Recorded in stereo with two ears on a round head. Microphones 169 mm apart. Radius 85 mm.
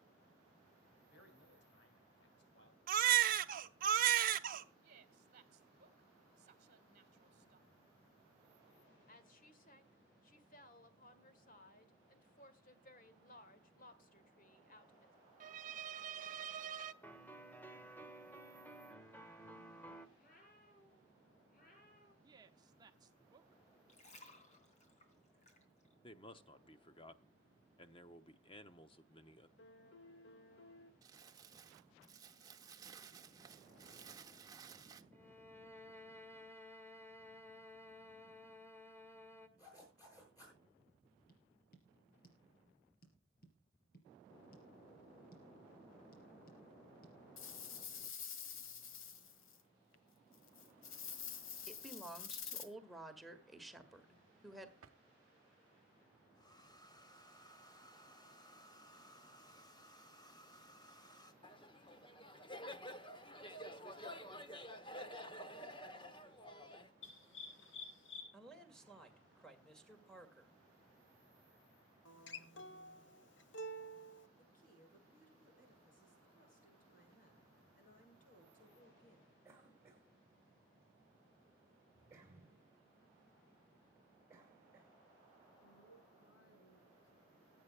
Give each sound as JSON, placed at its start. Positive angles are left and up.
{"t": 1.1, "sound": "a man speaking", "side_deg": 60, "distance_m": 3.5}
{"t": 2.9, "sound": "a baby crying", "side_deg": -50, "distance_m": 0.9}
{"t": 4.8, "sound": "a woman speaking", "side_deg": -40, "distance_m": 1.6}
{"t": 9.1, "sound": "a woman speaking", "side_deg": 45, "distance_m": 1.8}
{"t": 15.4, "sound": "a violin", "side_deg": -45, "distance_m": 0.7}
{"t": 17.0, "sound": "a piano", "side_deg": 10, "distance_m": 1.1}
{"t": 20.2, "sound": "a cat meowing", "side_deg": 50, "distance_m": 6.0}
{"t": 22.2, "sound": "a woman speaking", "side_deg": -20, "distance_m": 1.0}
{"t": 23.9, "sound": "a splash", "side_deg": 40, "distance_m": 3.0}
{"t": 26.0, "sound": "a man speaking", "side_deg": 30, "distance_m": 0.8}
{"t": 29.6, "sound": "a piano", "side_deg": 60, "distance_m": 0.9}
{"t": 31.0, "sound": "crumpling", "side_deg": -20, "distance_m": 1.0}
{"t": 35.1, "sound": "a violin", "side_deg": 10, "distance_m": 1.5}
{"t": 39.6, "sound": "a zipper", "side_deg": 20, "distance_m": 10.0}
{"t": 41.3, "sound": "tapping", "side_deg": 55, "distance_m": 4.0}
{"t": 47.4, "sound": "a rattle", "side_deg": 75, "distance_m": 1.6}
{"t": 51.7, "sound": "a woman speaking", "side_deg": 0, "distance_m": 1.6}
{"t": 54.8, "sound": "a drawer", "side_deg": -80, "distance_m": 0.9}
{"t": 56.4, "sound": "a hair dryer", "side_deg": 20, "distance_m": 1.3}
{"t": 61.4, "sound": "laughter", "side_deg": 25, "distance_m": 1.2}
{"t": 67.0, "sound": "a dog barking", "side_deg": 70, "distance_m": 5.5}
{"t": 68.3, "sound": "a man speaking", "side_deg": 5, "distance_m": 2.5}
{"t": 72.0, "sound": "a guitar", "side_deg": 70, "distance_m": 1.3}
{"t": 74.4, "sound": "a woman speaking", "side_deg": 45, "distance_m": 8.5}
{"t": 79.5, "sound": "a cough", "side_deg": -15, "distance_m": 2.5}
{"t": 85.6, "sound": "a woman speaking", "side_deg": 75, "distance_m": 5.5}